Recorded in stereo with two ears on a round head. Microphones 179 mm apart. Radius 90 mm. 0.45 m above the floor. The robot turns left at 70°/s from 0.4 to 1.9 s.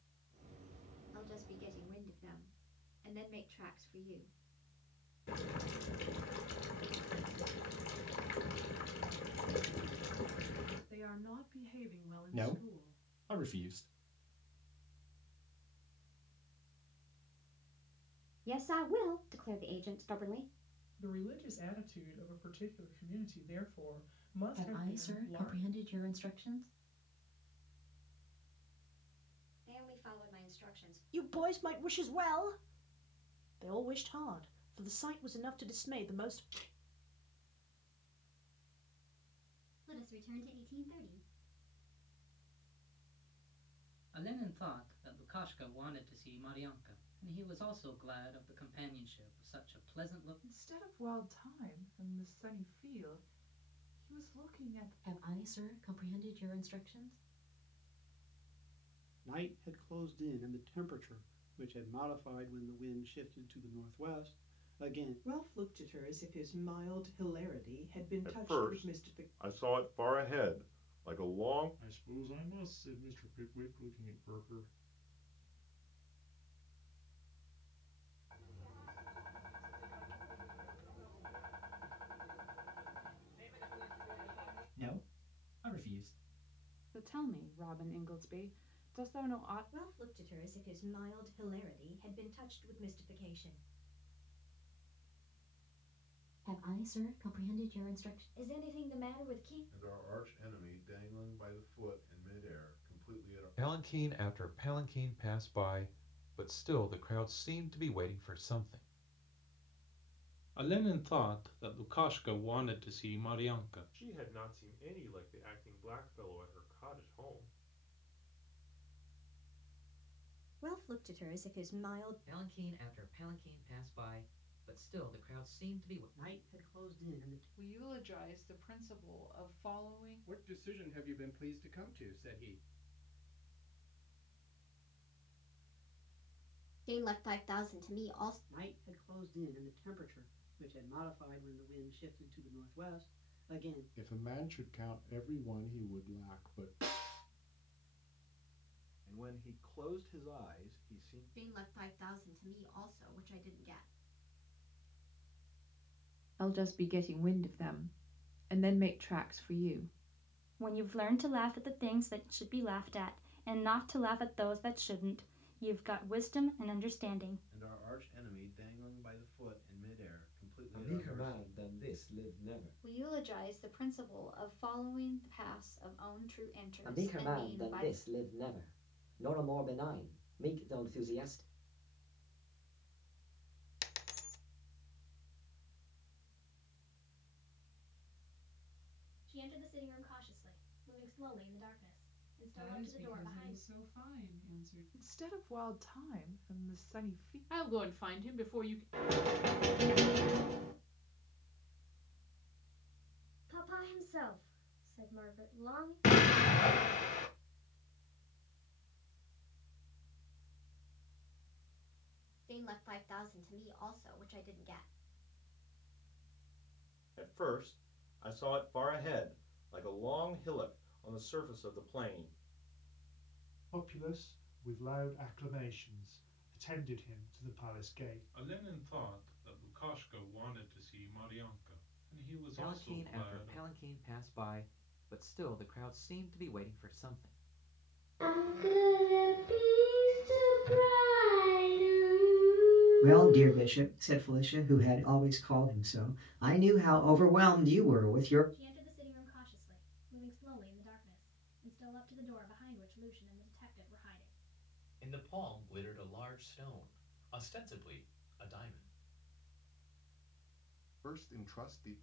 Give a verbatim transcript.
I'll just be getting wind of them, and then make tracks for you. They are not behaving well in no, school. I refused. Yes, I will, declared the agent stubbornly. The religious attitude of a particular community, therefore, must have, have I, sir, large... comprehended your instructions? They only followed my instructions. You boys might wish as well. They all wished hard, for the sight was enough to dismay the most... Let us return to eighteen thirty. Olenin thought that Lukashka wanted to see Maryanka, and he was also glad of the companionship of such a pleasant look. Instead of wild thyme and the sunny field, he was looking at... Have I, sir, comprehended your instructions? Night had closed in, and the temperature, which had modified when the wind shifted to the northwest, again... Ralph looked at her as if his mild hilarity had been at touched first, with mystific... I saw it far ahead, like a long... I suppose I must, said Mister Pickwick, looking at Parker. No, I refused. So tell me, Robin Ingoldsby, dost thou know aught... Ralph looked at her as if his mild hilarity had been touched with mystification. Have I, sir, comprehended your instructions? Is anything the matter with Keith? And our arch enemy dangling by the foot in midair, completely at a... Palanquin after palanquin passed by, but still the crowd seemed to be waiting for something. Olenin thought that Lukashka wanted to see Maryanka. She had not seen any like the acting blackfellow at her cottage home. Ralph looked at her as if his mild... Palanquin after palanquin passed by, but still the crowd seemed to be... Night had closed in and the... We eulogized the principle of following... What decision have you been pleased to come to, said he. Jane left five thousand to me also. Night had closed in and the temperature, which had modified when the wind shifted to the northwest, again... If a man should count every one he would lack, but... And when he closed his eyes, he seemed... Jane left five thousand to me also, which I didn't get. I'll just be getting wind of them, and then make tracks for you. When you've learned to laugh at the things that should be laughed at, and not to laugh at those that shouldn't, you've got wisdom and understanding. And our arch enemy dangling by the foot in midair, completely... A weaker man than this lived never. We eulogize the principle of following the paths of own true interests. A weaker man than by... this lived never, nor a more benign, meek though enthusiastic. She entered the sitting room cautiously, moving slowly in the darkness, and stole up to the door behind. That is because it is so fine, answered... Instead of wild thyme and the sunny field... I'll go and find him before you... Papa himself, said Margaret, longing... Jane left five thousand to me also, which I didn't get. At first, I saw it far ahead, like a long hillock on the surface of the plain. Populace, with loud acclamations, attended him to the palace gate. Olenin thought that Lukashka wanted to see Maryanka, and he was palanquin also glad... after palanquin passed by, but still the crowd seemed to be waiting for something. I'm gonna be so bright. Well, dear Bishop, said Felicia, who had always called him so, I knew how overwhelmed you were with your... She entered the sitting room cautiously, moving slowly in the darkness, and stole up to the door behind which Lucian and the detective were hiding. In the palm glittered a large stone, ostensibly a diamond. First entrust the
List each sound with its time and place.
1.1 s a woman speaking: 55° right, 4 m; by 4.3 s 110° right, 4 m
5.3 s boiling: 55° left (ahead or behind), 1.9 m
10.9 s a woman speaking: 70° right (ahead or behind), 3 m
12.3 s a man speaking: 25° right (ahead or behind), 1.0 m
18.5 s a woman speaking: 15° right (ahead or behind), 0.8 m
21.0 s a woman speaking: 45° left (ahead or behind), 2 m
24.6 s a woman speaking: 65° right (ahead or behind), 3 m
29.7 s a woman speaking: 70° right (ahead or behind), 3 m
31.1 s a woman speaking: 30° right (ahead or behind), 1.0 m
36.5 s a camera shutter: 20° right (ahead or behind), 1.3 m
39.9 s a woman speaking: 65° right (ahead or behind), 4 m
44.1 s a man speaking: 65° right (ahead or behind), 3 m
50.4 s a woman speaking: 60° right (ahead or behind), 2.5 m
55.0 s a woman speaking: 55° right (ahead or behind), 1.9 m
59.2 s a man speaking: 35° right (ahead or behind), 0.8 m
65.2 s a woman speaking: 40° right (ahead or behind), 1.0 m
68.2 s a man speaking: 10° right (ahead or behind), 0.7 m
71.8 s a man speaking: 60° right (ahead or behind), 3 m
78.3 s tapping: 20° right (ahead or behind), 1.7 m
84.8 s a man speaking: 70° right (ahead or behind), 4 m
86.9 s a woman speaking: 5° right (ahead or behind), 0.9 m
89.7 s a woman speaking: 40° right (ahead or behind), 1.6 m
96.5 s a woman speaking: 15° right (ahead or behind), 1.7 m
98.4 s a woman speaking: 35° left (ahead or behind), 1.4 m
99.7 s a man speaking: 70° right (ahead or behind), 3 m
103.6 s a man speaking: 20° left (ahead or behind), 0.9 m
110.6 s a man speaking: 30° left (ahead or behind), 0.8 m
113.9 s a man speaking: 5° left (ahead or behind), 1.3 m
120.6 s a woman speaking: 20° right (ahead or behind), 0.7 m
122.3 s a man speaking: 75° right (ahead or behind), 4 m
126.2 s a man speaking: 65° right (ahead or behind), 3.5 m
127.6 s a woman speaking: 45° left (ahead or behind), 1.4 m
130.3 s a man speaking: 60° right (ahead or behind), 2.5 m
136.9 s a woman speaking: 20° left (ahead or behind), 1.1 m
138.5 s a man speaking: 70° right (ahead or behind), 3 m
144.0 s a man speaking: 25° left (ahead or behind), 0.9 m
146.8 s a snare drum: 80° right, 3 m
149.1 s a man speaking: centre (ahead or behind), 0.9 m
151.3 s a woman speaking: 55° right (ahead or behind), 3.5 m
156.4 s a woman speaking: 10° right (ahead or behind), 0.7 m
160.6 s a woman speaking: 10° right (ahead or behind), 0.8 m
167.5 s a man speaking: 65° right (ahead or behind), 3 m
170.7 s a man speaking: 55° left (ahead or behind), 2 m
172.8 s a woman speaking: 30° left (ahead or behind), 1.3 m
176.8 s a man speaking: 20° right (ahead or behind), 1.6 m
183.8 s a dropped coin: 55° left (ahead or behind), 0.5 m
189.3 s a woman speaking: 30° right (ahead or behind), 1.6 m
192.6 s a woman speaking: 70° right (ahead or behind), 4 m
194.9 s a woman speaking: 5° right (ahead or behind), 0.7 m
197.5 s a woman speaking: centre (ahead or behind), 0.9 m
198.9 s knocking: 35° right (ahead or behind), 1.1 m
203.5 s a woman speaking: 75° right (ahead or behind), 3.5 m
206.0 s an explosion: 40° left (ahead or behind), 0.7 m
212.5 s a woman speaking: 10° left (ahead or behind), 2 m
217.2 s a man speaking: 20° left (ahead or behind), 1.2 m
223.7 s a man speaking: 30° left (ahead or behind), 2.5 m
228.3 s a man speaking: 70° right (ahead or behind), 4 m
232.6 s a man speaking: 15° left (ahead or behind), 0.8 m
238.2 s singing: 20° right (ahead or behind), 1.0 m
243.0 s a man speaking: 70° right (ahead or behind), 4 m
248.5 s a woman speaking: 60° right (ahead or behind), 3 m
255.0 s a man speaking: 20° left (ahead or behind), 2.5 m
261.0 s a man speaking: 15° left (ahead or behind), 1.0 m